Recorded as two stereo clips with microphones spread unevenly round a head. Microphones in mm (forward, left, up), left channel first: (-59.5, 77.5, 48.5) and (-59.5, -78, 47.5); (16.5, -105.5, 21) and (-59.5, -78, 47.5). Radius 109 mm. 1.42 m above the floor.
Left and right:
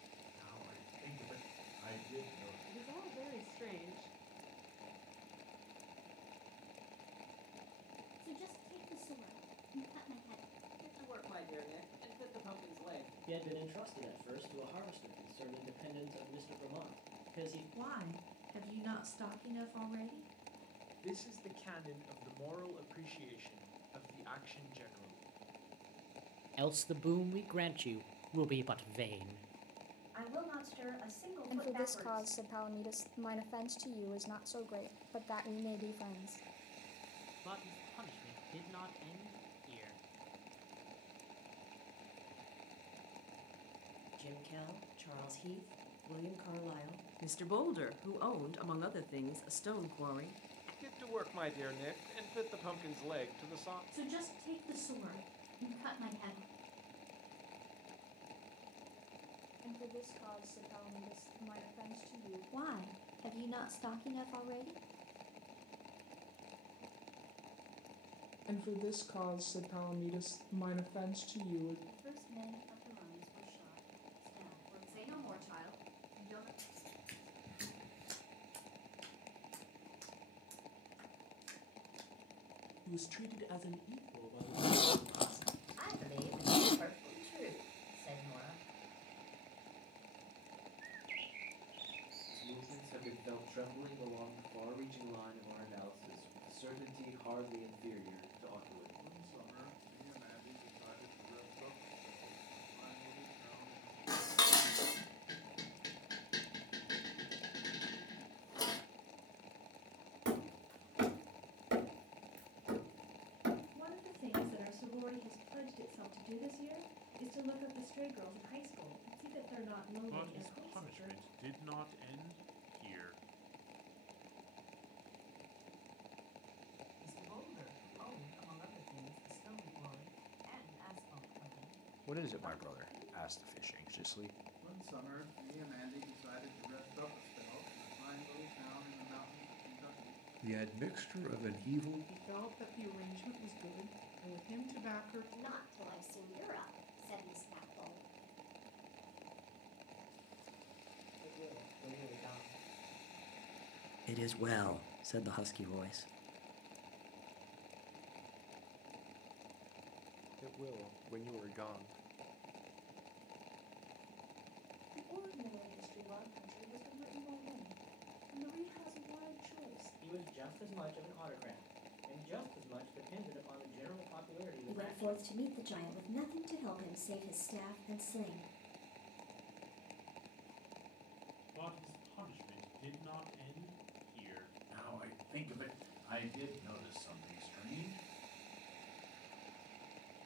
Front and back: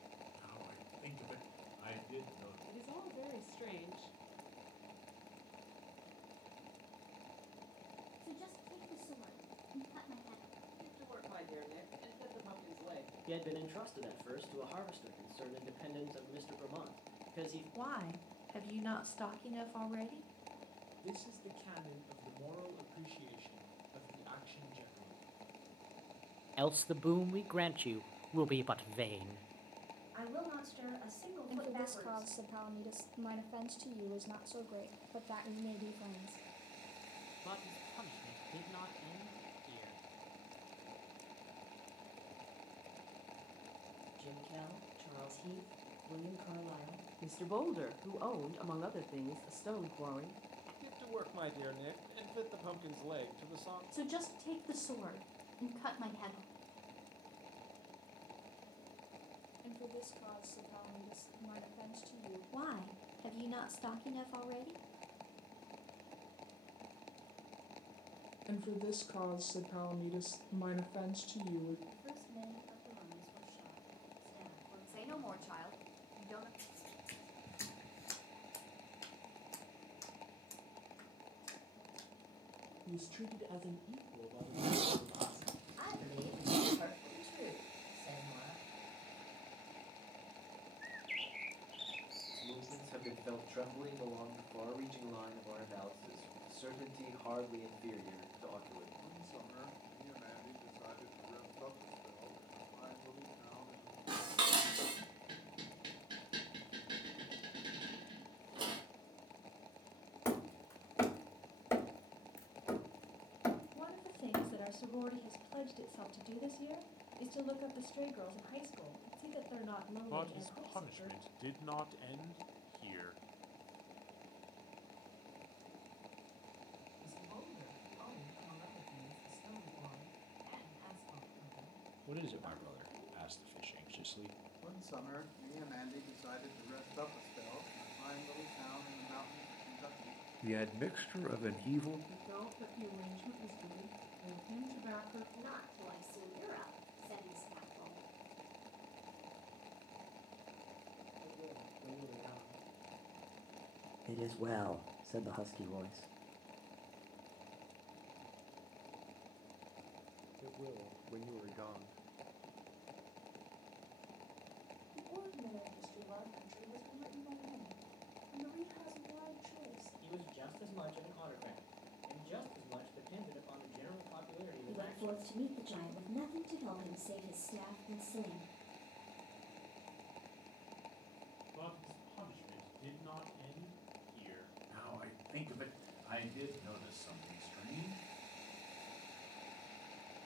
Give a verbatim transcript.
Now I think of it, I did know. It is all very strange. So just take the sword and cut my head. Get to work, my dear Nick, and cut the pumpkin's leg. He had been entrusted at first to a harvester concerned independent of Mister Vermont, because he... Why? Have you not stocked enough already? This is the canon of the moral appreciation of the action general. Else the boon we grant you will be but vain. I will not stir a single foot backwards. And for this cause, said Palamedes, mine offense to you is not so great, but that we may be friends. But his punishment did not end here. Jim Kell, Charles Heath, William Carlyle, Mister Boulder, who owned, among other things, a stone quarry. Get to work, my dear Nick, and fit the pumpkin's leg to the sock. So just take the sword and cut my head off. And for this cause, said Palamedes, my offense to you. Why? Have you not stocked enough already? And for this cause, said Palamedes, mine offense to you. The first men of the Romans were shot, stabbed. Well, say no more, child. You don't... He was treated as an equal by the I believe it's perfectly true, said Nora. Its movements have been felt trembling along the far-reaching line of our analysis, with certainty hardly inferior to ocular. One summer, he and Andy decided to rest up themselves and find little town in One of the things that our sorority has pledged itself to do this year is to look up the stray girls in high school and see that they're not lonely. But his punishment did not end here. Mister Boulder owned, among other things, a stone quarry and asphalt company. What is it, my brother? Asked the fish anxiously. One summer, me and Andy decided to rest up a spell in a fine little town in the mountains of Kentucky. The admixture of an evil. He felt that the arrangement was good, and with him to back her. Not till I see you're up, said Miss Apple. It is well, said the husky voice. It will, when you are gone. The ordinary history of our country has been written by men, and the reader has a wide choice. He was just as much of an autocrat, and just as much dependent upon the general popularity of the He went forth to meet the giant with nothing to help him save his staff and sling. But his punishment did not end here. Now I think of it, I did notice something strange.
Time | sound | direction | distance
0.3 | a man speaking | 20° right | 1.9 m
2.7 | a woman speaking | straight ahead | 0.8 m
8.2 | a woman speaking | 30° left | 0.8 m
10.8 | a man speaking | 155° left | 2.5 m
13.3 | a man speaking | 125° right | 1.6 m
17.8 | a woman speaking | 95° right | 1.1 m
21.0 | a man speaking | 175° left | 1.5 m
26.6 | a man speaking | 120° right | 0.5 m
30.1 | a woman speaking | 160° right | 4.5 m
31.5 | a woman speaking | 155° left | 0.7 m
37.4 | a man speaking | 5° right | 0.6 m
44.2 | a woman speaking | 130° left | 1.4 m
47.2 | a woman speaking | 75° left | 0.6 m
50.8 | a man speaking | 175° right | 0.9 m
53.9 | a woman speaking | 70° right | 1.3 m
59.6 | a woman speaking | 5° left | 0.9 m
62.5 | a woman speaking | 20° left | 0.6 m
68.5 | a woman speaking | 20° left | 0.9 m
71.9 | a woman speaking | 155° right | 3.5 m
74.9 | a woman speaking | 80° right | 1.7 m
76.6 | footsteps | 80° left | 1.4 m
82.9 | a woman speaking | 100° left | 1.5 m
84.4 | a zipper | 145° left | 0.7 m
85.8 | a woman speaking | 170° right | 4.5 m
90.8 | a bird | 115° right | 0.6 m
92.3 | a man speaking | 130° right | 2.5 m
99.0 | a man speaking | 75° right | 2.5 m
104.1 | dishes clattering | 155° left | 1.3 m
110.2 | hammering | 85° right | 3.5 m
113.8 | a woman speaking | 45° right | 1.7 m
120.1 | a man speaking | 65° right | 0.6 m
127.0 | a woman speaking | 165° right | 5 m
132.1 | a man speaking | 160° left | 0.7 m
134.6 | a man speaking | 70° right | 2 m
140.4 | a man speaking | 80° right | 0.8 m
142.1 | a woman speaking | 130° left | 1.4 m
145.3 | a woman speaking | 135° left | 3 m
151.2 | a man speaking | 130° left | 3.5 m
154.1 | a man speaking | 85° left | 0.5 m
160.4 | a man speaking | 175° left | 0.6 m
164.9 | a woman speaking | 155° right | 3.5 m
170.0 | a man speaking | 10° left | 2 m
174.7 | a woman speaking | 120° left | 1.8 m
181.6 | a man speaking | 35° left | 1.8 m
184.7 | a man speaking | 155° right | 3.5 m